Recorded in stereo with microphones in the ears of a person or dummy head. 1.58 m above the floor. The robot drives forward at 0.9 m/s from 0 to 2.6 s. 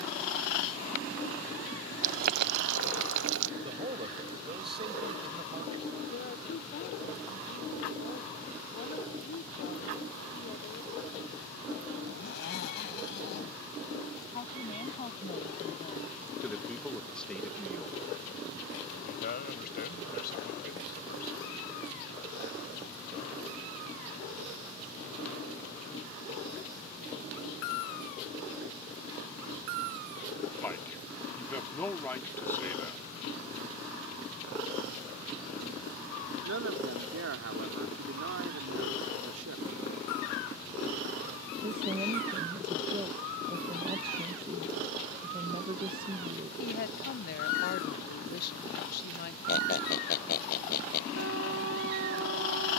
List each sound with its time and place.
2.0 s boiling: 35° right (ahead or behind); by 3.5 s 65° right (ahead or behind)
3.6 s a man speaking: 35° right (ahead or behind)
6.1 s a woman speaking: 35° left (ahead or behind)
12.0 s a zipper: 75° left (ahead or behind)
14.3 s a woman speaking: 45° left (ahead or behind)
16.4 s a man speaking: centre (ahead or behind)
18.9 s a man speaking: 65° left (ahead or behind)
30.6 s a man speaking: 20° left (ahead or behind)
36.4 s a man speaking: 80° right
41.6 s a woman speaking: 20° right (ahead or behind)
46.6 s a woman speaking: 65° left (ahead or behind)
49.5 s a squeak: 65° left (ahead or behind)
51.1 s a flute: 70° right (ahead or behind)